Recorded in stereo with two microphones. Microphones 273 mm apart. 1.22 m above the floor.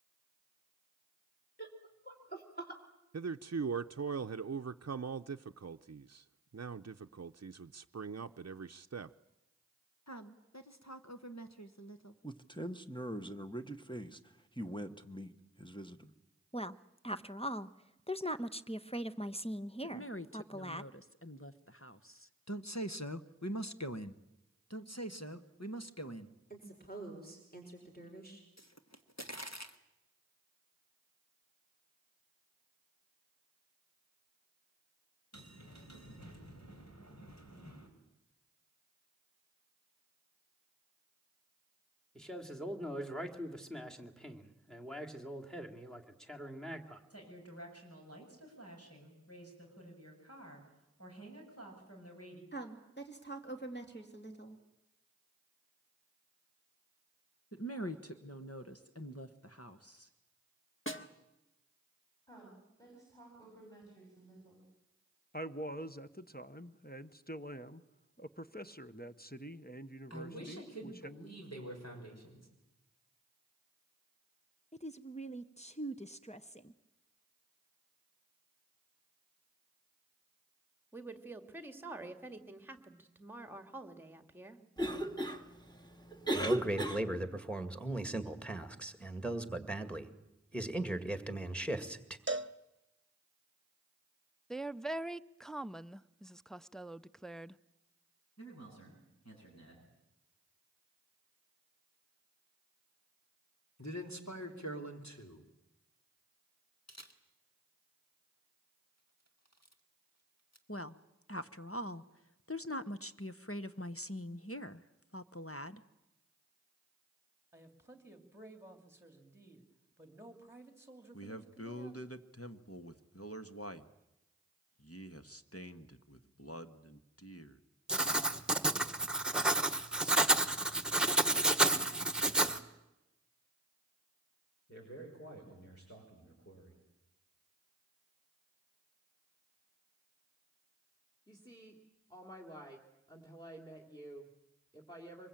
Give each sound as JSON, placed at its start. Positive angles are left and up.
{"t": 1.6, "sound": "laughter", "side_deg": 35, "distance_m": 3.0}
{"t": 3.1, "sound": "a man speaking", "side_deg": -65, "distance_m": 0.5}
{"t": 10.1, "sound": "a woman speaking", "side_deg": 75, "distance_m": 1.2}
{"t": 12.2, "sound": "a man speaking", "side_deg": 15, "distance_m": 1.2}
{"t": 16.5, "sound": "a woman speaking", "side_deg": 20, "distance_m": 0.8}
{"t": 19.8, "sound": "a woman speaking", "side_deg": 50, "distance_m": 1.1}
{"t": 22.5, "sound": "a man speaking", "side_deg": 75, "distance_m": 1.0}
{"t": 24.7, "sound": "a man speaking", "side_deg": 65, "distance_m": 1.4}
{"t": 26.5, "sound": "a woman speaking", "side_deg": 35, "distance_m": 5.0}
{"t": 28.6, "sound": "a pop", "side_deg": 70, "distance_m": 1.3}
{"t": 35.3, "sound": "a bell", "side_deg": 80, "distance_m": 4.0}
{"t": 42.1, "sound": "a man speaking", "side_deg": 0, "distance_m": 2.5}
{"t": 47.1, "sound": "a woman speaking", "side_deg": 60, "distance_m": 7.0}
{"t": 52.5, "sound": "a woman speaking", "side_deg": 40, "distance_m": 2.5}
{"t": 57.5, "sound": "a woman speaking", "side_deg": 60, "distance_m": 1.2}
{"t": 60.9, "sound": "a snare drum", "side_deg": 45, "distance_m": 1.3}
{"t": 62.3, "sound": "a woman speaking", "side_deg": 10, "distance_m": 7.0}
{"t": 65.3, "sound": "a man speaking", "side_deg": 35, "distance_m": 1.0}
{"t": 70.1, "sound": "a man speaking", "side_deg": 65, "distance_m": 6.0}
{"t": 74.7, "sound": "a woman speaking", "side_deg": 25, "distance_m": 0.7}
{"t": 80.9, "sound": "a woman speaking", "side_deg": -10, "distance_m": 1.9}
{"t": 84.8, "sound": "a cough", "side_deg": 15, "distance_m": 2.0}
{"t": 86.3, "sound": "a man speaking", "side_deg": 5, "distance_m": 1.9}
{"t": 92.3, "sound": "a cowbell", "side_deg": -45, "distance_m": 0.9}
{"t": 94.5, "sound": "a woman speaking", "side_deg": 0, "distance_m": 0.5}
{"t": 98.4, "sound": "a man speaking", "side_deg": 75, "distance_m": 8.0}
{"t": 103.8, "sound": "a man speaking", "side_deg": 85, "distance_m": 3.0}
{"t": 106.9, "sound": "a camera shutter", "side_deg": 70, "distance_m": 1.7}
{"t": 110.7, "sound": "a woman speaking", "side_deg": 55, "distance_m": 0.9}
{"t": 117.5, "sound": "a man speaking", "side_deg": -10, "distance_m": 3.0}
{"t": 121.1, "sound": "a man speaking", "side_deg": 60, "distance_m": 1.3}
{"t": 127.9, "sound": "writing", "side_deg": -5, "distance_m": 1.3}
{"t": 134.7, "sound": "a man speaking", "side_deg": 60, "distance_m": 6.0}
{"t": 141.3, "sound": "a woman speaking", "side_deg": 15, "distance_m": 2.5}